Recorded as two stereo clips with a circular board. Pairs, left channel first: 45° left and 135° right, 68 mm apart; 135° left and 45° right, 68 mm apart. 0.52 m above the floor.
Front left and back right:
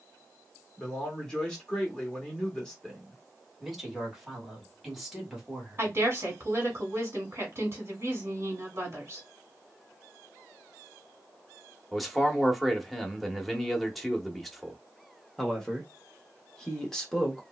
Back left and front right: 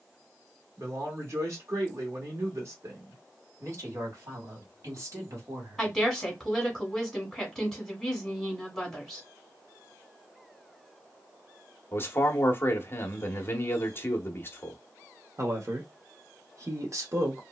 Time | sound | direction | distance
0.8 | a man speaking | 30° right | 1.5 m
3.6 | a woman speaking | 45° right | 1.7 m
5.8 | a woman speaking | 140° right | 1.5 m
11.9 | a man speaking | 140° left | 0.8 m
15.4 | a man speaking | 35° right | 0.9 m